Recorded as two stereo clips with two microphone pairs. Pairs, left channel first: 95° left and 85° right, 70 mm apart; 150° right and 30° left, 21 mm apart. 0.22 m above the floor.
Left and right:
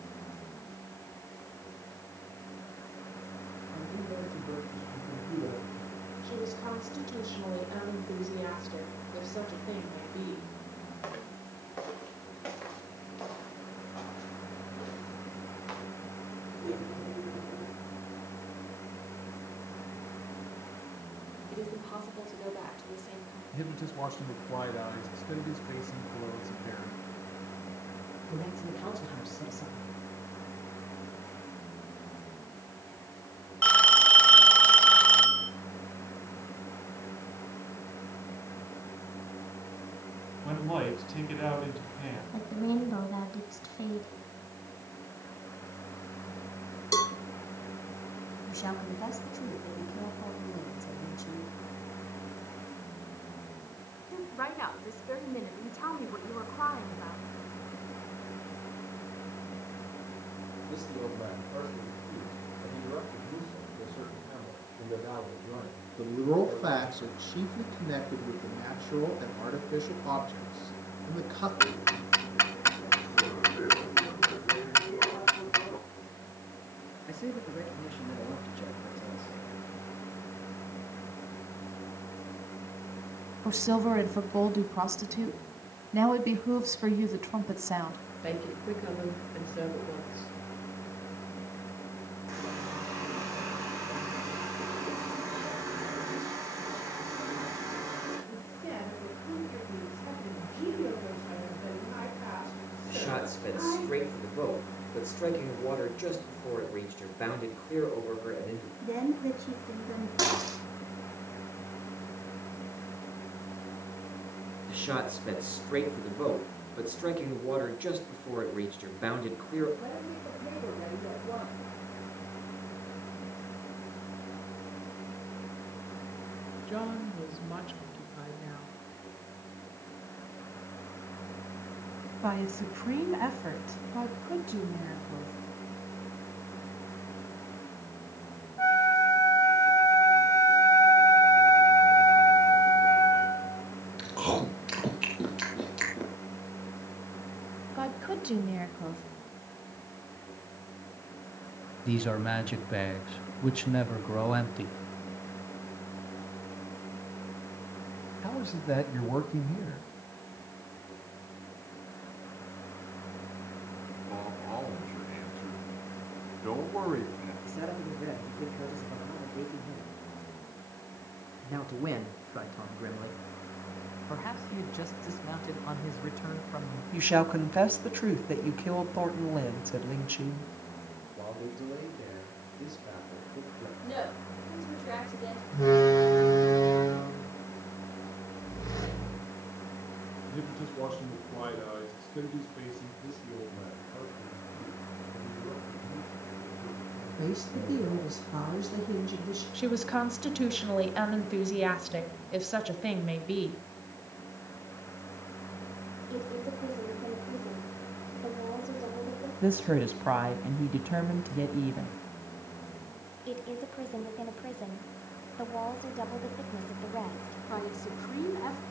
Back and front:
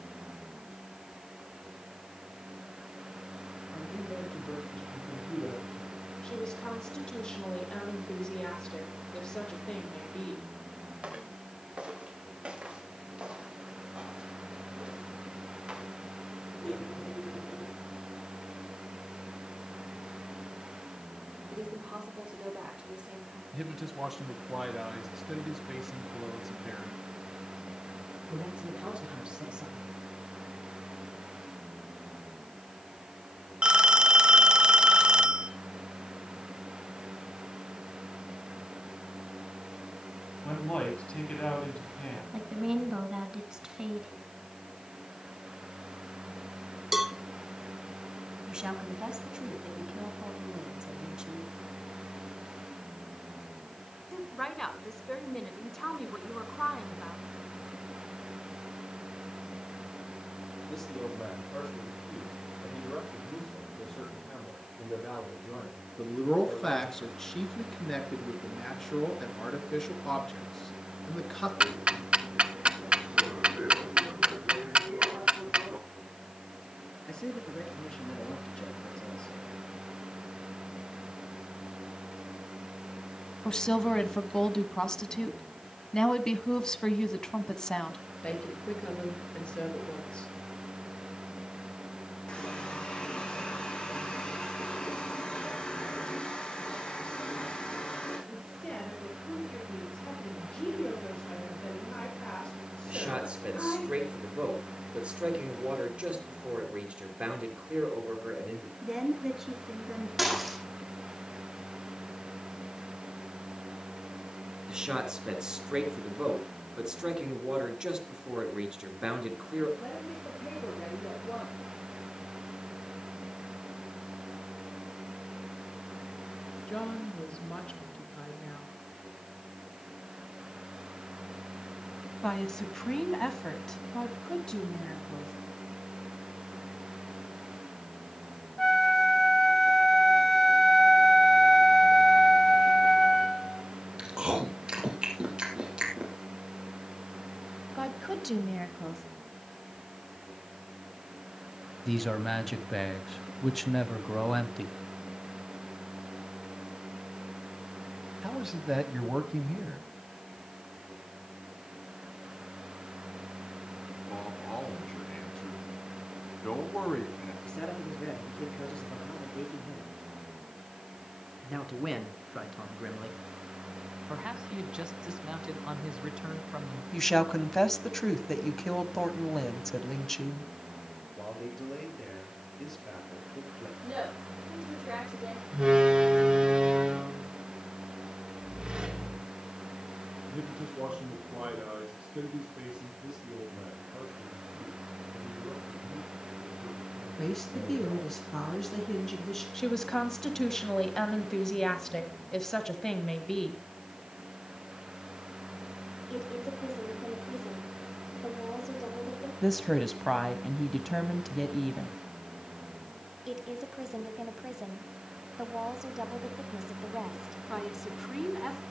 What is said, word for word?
She was constitutionally unenthusiastic, if such a thing may be. It is impossible to go back to the same point. The hypnotist watched him with wide eyes, studied his face and clothes and hair. We went to the culture house, citizen. When light, take it out into the pan. Like the rainbow thou didst fade. You shall confess the truth if you kill for the wind, said Vinci. Right out, this very minute, you tell me what you are crying about. This is the old man, partially accused, and he directed Musa to a certain hamlet in the valley of Jordan. The literal facts are chiefly connected with the natural and artificial objects, and the custom. I say that the recognition meant enough to judge for its own sake. For silver and for gold do prostitute. Now it behooves for you the trumpet sound. Thank you. Quick oven and serve at once. The shot sped straight for the boat, but striking water just before it reached her, bounded clear over her and into. Then the chieftains and The shot sped straight for the boat, but striking the water just before it reached her, bounded clear. Let him get the paper ready at once. John was much occupied now. By a supreme effort, God could do miracles. God could do miracles. These are magic bags, which never grow empty. How is it that you're working here? Bob Ollinger answered. Don't worry, Pat. He sat up in his bed as he did Curtis of a hot and aching head. Now to win, cried Tom grimly. Perhaps he had just dismounted on his return from the... You shall confess the truth that you killed Thornton Lynn, said Ling Chu. While they delayed there, his faculties took place. No, things which are accidental. The hypnotist watched him with wide eyes, studied his face and kissed the old man, partially refused, and he directed Musa to a certain hamlet. Trace the beard as far as the hinge of his... She was constitutionally unenthusiastic, if such a thing may be. It is a prison within a prison. The walls are wonderful. This hurt his pride, and he determined to get even. It is a prison within a prison. The walls are double the thickness of the rest. By a supreme effort.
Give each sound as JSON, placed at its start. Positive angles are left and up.
{"t": 3.7, "sound": "a man speaking", "azimuth_deg": -105, "distance_m": 6.0}
{"t": 6.2, "sound": "a woman speaking", "azimuth_deg": -105, "distance_m": 7.0}
{"t": 11.0, "sound": "footsteps", "azimuth_deg": 35, "distance_m": 7.5}
{"t": 16.6, "sound": "cutlery clinking", "azimuth_deg": -115, "distance_m": 9.0}
{"t": 21.5, "sound": "a woman speaking", "azimuth_deg": 10, "distance_m": 6.0}
{"t": 23.5, "sound": "a man speaking", "azimuth_deg": 100, "distance_m": 1.3}
{"t": 28.3, "sound": "a man speaking", "azimuth_deg": 5, "distance_m": 6.0}
{"t": 33.6, "sound": "a phone ringing", "azimuth_deg": 35, "distance_m": 0.8}
{"t": 40.4, "sound": "a man speaking", "azimuth_deg": -165, "distance_m": 6.5}
{"t": 42.3, "sound": "a woman speaking", "azimuth_deg": 75, "distance_m": 2.5}
{"t": 46.9, "sound": "a cowbell", "azimuth_deg": 110, "distance_m": 1.2}
{"t": 48.5, "sound": "a woman speaking", "azimuth_deg": 70, "distance_m": 3.0}
{"t": 54.1, "sound": "a woman speaking", "azimuth_deg": 145, "distance_m": 2.0}
{"t": 60.7, "sound": "a man speaking", "azimuth_deg": -90, "distance_m": 6.0}
{"t": 66.0, "sound": "a man speaking", "azimuth_deg": -85, "distance_m": 3.0}
{"t": 71.6, "sound": "ticking", "azimuth_deg": 50, "distance_m": 0.9}
{"t": 77.1, "sound": "a man speaking", "azimuth_deg": -170, "distance_m": 2.5}
{"t": 83.5, "sound": "a woman speaking", "azimuth_deg": -110, "distance_m": 1.4}
{"t": 88.2, "sound": "a woman speaking", "azimuth_deg": -150, "distance_m": 5.0}
{"t": 92.3, "sound": "a running tap", "azimuth_deg": -125, "distance_m": 8.0}
{"t": 98.3, "sound": "a woman speaking", "azimuth_deg": -140, "distance_m": 5.5}
{"t": 102.9, "sound": "a man speaking", "azimuth_deg": 35, "distance_m": 5.0}
{"t": 108.8, "sound": "a woman speaking", "azimuth_deg": -40, "distance_m": 4.0}
{"t": 110.2, "sound": "dishes clattering", "azimuth_deg": -55, "distance_m": 6.5}
{"t": 114.7, "sound": "a man speaking", "azimuth_deg": -15, "distance_m": 4.0}
{"t": 119.8, "sound": "a woman speaking", "azimuth_deg": -120, "distance_m": 4.0}
{"t": 126.7, "sound": "a woman speaking", "azimuth_deg": -160, "distance_m": 3.5}
{"t": 132.2, "sound": "a woman speaking", "azimuth_deg": -110, "distance_m": 1.9}
{"t": 133.9, "sound": "a woman speaking", "azimuth_deg": -125, "distance_m": 2.0}
{"t": 138.6, "sound": "a flute", "azimuth_deg": 145, "distance_m": 0.6}
{"t": 144.0, "sound": "chewing", "azimuth_deg": -5, "distance_m": 4.0}
{"t": 147.8, "sound": "a woman speaking", "azimuth_deg": -60, "distance_m": 1.1}
{"t": 151.8, "sound": "a man speaking", "azimuth_deg": 155, "distance_m": 1.2}
{"t": 158.2, "sound": "a man speaking", "azimuth_deg": 90, "distance_m": 1.2}
{"t": 164.1, "sound": "a man speaking", "azimuth_deg": -145, "distance_m": 2.5}
{"t": 167.4, "sound": "a man speaking", "azimuth_deg": -135, "distance_m": 4.0}
{"t": 171.4, "sound": "a man speaking", "azimuth_deg": -50, "distance_m": 1.9}
{"t": 174.1, "sound": "a man speaking", "azimuth_deg": 60, "distance_m": 1.5}
{"t": 176.9, "sound": "a woman speaking", "azimuth_deg": -105, "distance_m": 1.3}
{"t": 181.2, "sound": "a man speaking", "azimuth_deg": -75, "distance_m": 6.0}
{"t": 183.8, "sound": "a woman speaking", "azimuth_deg": 5, "distance_m": 7.0}
{"t": 185.5, "sound": "a door slam", "azimuth_deg": 65, "distance_m": 2.5}
{"t": 190.3, "sound": "a man speaking", "azimuth_deg": 15, "distance_m": 2.5}
{"t": 193.0, "sound": "a man speaking", "azimuth_deg": -5, "distance_m": 5.5}
{"t": 197.2, "sound": "a woman speaking", "azimuth_deg": -80, "distance_m": 2.5}
{"t": 199.5, "sound": "a woman speaking", "azimuth_deg": -160, "distance_m": 1.4}
{"t": 206.1, "sound": "a woman speaking", "azimuth_deg": -80, "distance_m": 6.0}
{"t": 209.4, "sound": "a woman speaking", "azimuth_deg": -80, "distance_m": 1.0}
{"t": 213.3, "sound": "a woman speaking", "azimuth_deg": 60, "distance_m": 1.6}
{"t": 217.5, "sound": "a woman speaking", "azimuth_deg": 110, "distance_m": 1.8}